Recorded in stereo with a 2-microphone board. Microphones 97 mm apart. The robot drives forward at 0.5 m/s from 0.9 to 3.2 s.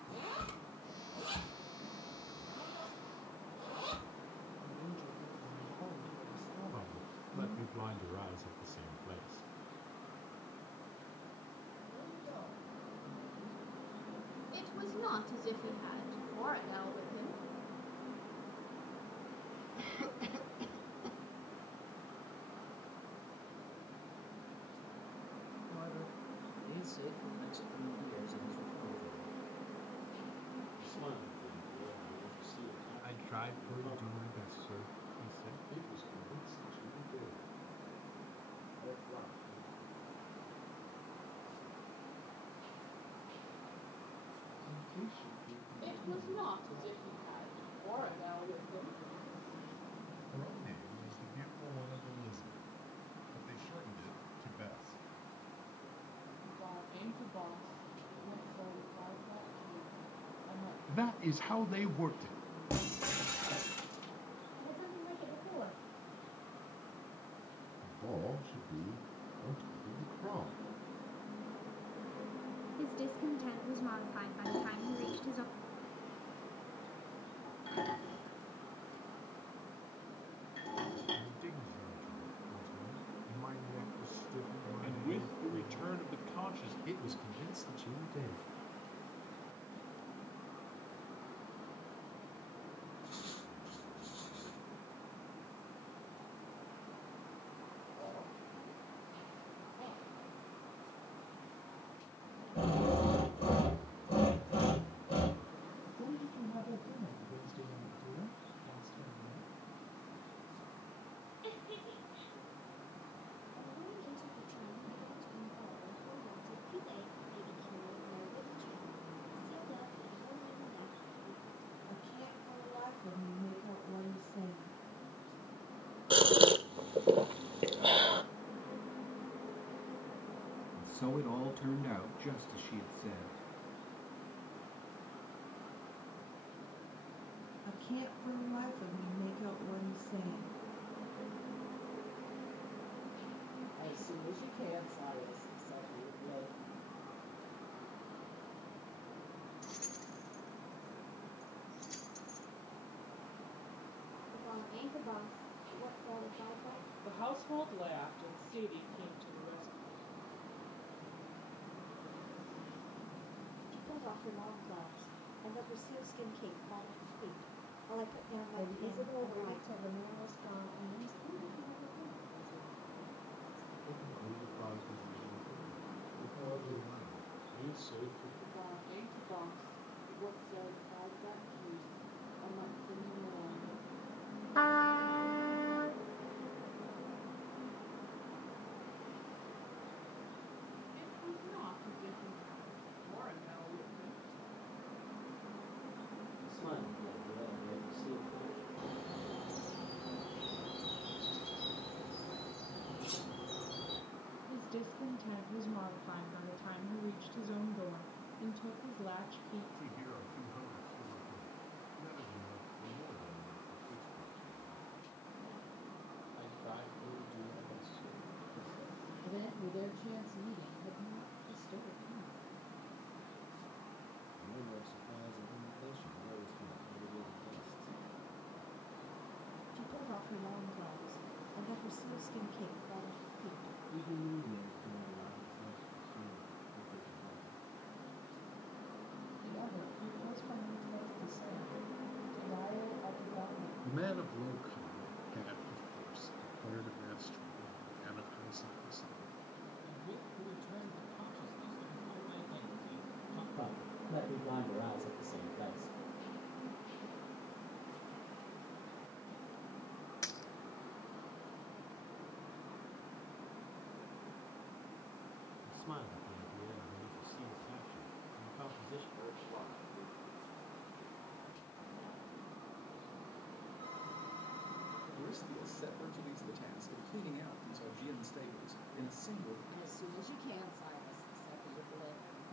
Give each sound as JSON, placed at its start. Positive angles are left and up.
{"t": 0.1, "sound": "a zipper", "side_deg": 70, "distance_m": 2.5}
{"t": 4.6, "sound": "a woman speaking", "side_deg": 65, "distance_m": 3.5}
{"t": 6.7, "sound": "a man speaking", "side_deg": -25, "distance_m": 1.1}
{"t": 11.9, "sound": "a man speaking", "side_deg": 45, "distance_m": 4.0}
{"t": 14.5, "sound": "a woman speaking", "side_deg": 40, "distance_m": 1.9}
{"t": 19.8, "sound": "a cough", "side_deg": -15, "distance_m": 1.2}
{"t": 25.7, "sound": "a man speaking", "side_deg": 35, "distance_m": 1.7}
{"t": 30.8, "sound": "a man speaking", "side_deg": 70, "distance_m": 5.5}
{"t": 33.0, "sound": "a man speaking", "side_deg": -25, "distance_m": 1.1}
{"t": 35.7, "sound": "a man speaking", "side_deg": 55, "distance_m": 4.5}
{"t": 38.8, "sound": "a man speaking", "side_deg": 65, "distance_m": 4.0}
{"t": 44.5, "sound": "a man speaking", "side_deg": 65, "distance_m": 5.5}
{"t": 45.8, "sound": "a woman speaking", "side_deg": 70, "distance_m": 6.5}
{"t": 50.3, "sound": "a man speaking", "side_deg": -10, "distance_m": 2.5}
{"t": 56.5, "sound": "a woman speaking", "side_deg": 70, "distance_m": 4.5}
{"t": 60.9, "sound": "a man speaking", "side_deg": 15, "distance_m": 1.0}
{"t": 62.7, "sound": "breaking glass", "side_deg": 25, "distance_m": 2.0}
{"t": 64.6, "sound": "a woman speaking", "side_deg": 80, "distance_m": 8.0}
{"t": 67.8, "sound": "a man speaking", "side_deg": -15, "distance_m": 1.8}
{"t": 72.8, "sound": "a woman speaking", "side_deg": 15, "distance_m": 2.5}
{"t": 74.5, "sound": "dishes clattering", "side_deg": 75, "distance_m": 4.5}
{"t": 81.1, "sound": "a man speaking", "side_deg": -20, "distance_m": 1.1}
{"t": 84.8, "sound": "a man speaking", "side_deg": 10, "distance_m": 1.2}
{"t": 86.8, "sound": "a man speaking", "side_deg": -5, "distance_m": 1.7}
{"t": 93.0, "sound": "writing", "side_deg": 85, "distance_m": 7.0}
{"t": 97.8, "sound": "a man speaking", "side_deg": 70, "distance_m": 7.0}
{"t": 102.5, "sound": "a drill", "side_deg": 80, "distance_m": 8.5}
{"t": 106.0, "sound": "a woman speaking", "side_deg": 55, "distance_m": 3.0}
{"t": 111.4, "sound": "a giggle", "side_deg": 85, "distance_m": 6.5}
{"t": 113.5, "sound": "a woman speaking", "side_deg": 65, "distance_m": 7.5}
{"t": 116.7, "sound": "a woman speaking", "side_deg": 55, "distance_m": 2.5}
{"t": 121.9, "sound": "a woman speaking", "side_deg": 65, "distance_m": 7.0}
{"t": 126.1, "sound": "a gasp", "side_deg": -65, "distance_m": 0.7}
{"t": 130.8, "sound": "a man speaking", "side_deg": 20, "distance_m": 1.0}
{"t": 137.6, "sound": "a woman speaking", "side_deg": 55, "distance_m": 2.5}
{"t": 143.8, "sound": "a woman speaking", "side_deg": 70, "distance_m": 7.0}
{"t": 149.6, "sound": "keys jangling", "side_deg": 5, "distance_m": 2.0}
{"t": 154.3, "sound": "a woman speaking", "side_deg": 65, "distance_m": 4.5}
{"t": 157.1, "sound": "a woman speaking", "side_deg": 65, "distance_m": 4.5}
{"t": 163.7, "sound": "a woman speaking", "side_deg": 55, "distance_m": 4.0}
{"t": 168.6, "sound": "a woman speaking", "side_deg": 80, "distance_m": 7.0}
{"t": 171.2, "sound": "a woman speaking", "side_deg": 75, "distance_m": 8.0}
{"t": 173.9, "sound": "a man speaking", "side_deg": 75, "distance_m": 6.0}
{"t": 176.3, "sound": "a man speaking", "side_deg": 65, "distance_m": 5.5}
{"t": 178.4, "sound": "a woman speaking", "side_deg": 70, "distance_m": 5.5}
{"t": 184.6, "sound": "a trumpet", "side_deg": 45, "distance_m": 1.3}
{"t": 190.9, "sound": "a woman speaking", "side_deg": -20, "distance_m": 1.9}
{"t": 196.4, "sound": "a man speaking", "side_deg": 65, "distance_m": 4.0}
{"t": 198.8, "sound": "a bird", "side_deg": 80, "distance_m": 3.5}
{"t": 203.0, "sound": "cutlery clinking", "side_deg": 70, "distance_m": 2.5}
{"t": 204.5, "sound": "a woman speaking", "side_deg": 55, "distance_m": 2.5}
{"t": 209.8, "sound": "a man speaking", "side_deg": 15, "distance_m": 1.6}
{"t": 216.3, "sound": "a man speaking", "side_deg": 55, "distance_m": 4.5}
{"t": 219.2, "sound": "a woman speaking", "side_deg": 55, "distance_m": 3.0}
{"t": 224.4, "sound": "a man speaking", "side_deg": 60, "distance_m": 2.0}
{"t": 229.8, "sound": "a woman speaking", "side_deg": 55, "distance_m": 2.5}
{"t": 233.9, "sound": "a man speaking", "side_deg": 75, "distance_m": 6.0}
{"t": 239.4, "sound": "a woman speaking", "side_deg": 65, "distance_m": 6.0}
{"t": 243.8, "sound": "a man speaking", "side_deg": 10, "distance_m": 1.5}
{"t": 249.8, "sound": "a man speaking", "side_deg": 55, "distance_m": 5.0}
{"t": 253.5, "sound": "a man speaking", "side_deg": 75, "distance_m": 6.5}
{"t": 260.2, "sound": "a dropped coin", "side_deg": 35, "distance_m": 0.5}
{"t": 265.6, "sound": "a man speaking", "side_deg": -15, "distance_m": 1.1}
{"t": 269.2, "sound": "a man speaking", "side_deg": 65, "distance_m": 4.5}
{"t": 273.8, "sound": "a phone ringing", "side_deg": 60, "distance_m": 5.5}
{"t": 275.1, "sound": "a man speaking", "side_deg": 35, "distance_m": 2.5}
{"t": 279.7, "sound": "a woman speaking", "side_deg": 45, "distance_m": 2.5}